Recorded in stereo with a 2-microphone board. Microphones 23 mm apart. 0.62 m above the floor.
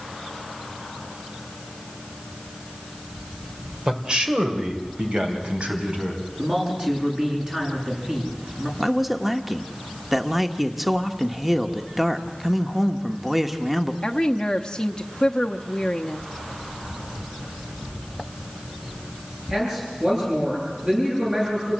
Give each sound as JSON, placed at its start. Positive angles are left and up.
{"t": 3.9, "sound": "a man speaking", "side_deg": -35, "distance_m": 2.5}
{"t": 6.4, "sound": "a man speaking", "side_deg": -35, "distance_m": 8.0}
{"t": 8.8, "sound": "a man speaking", "side_deg": -10, "distance_m": 1.1}
{"t": 14.0, "sound": "a woman speaking", "side_deg": 25, "distance_m": 0.9}
{"t": 19.5, "sound": "a man speaking", "side_deg": -35, "distance_m": 10.0}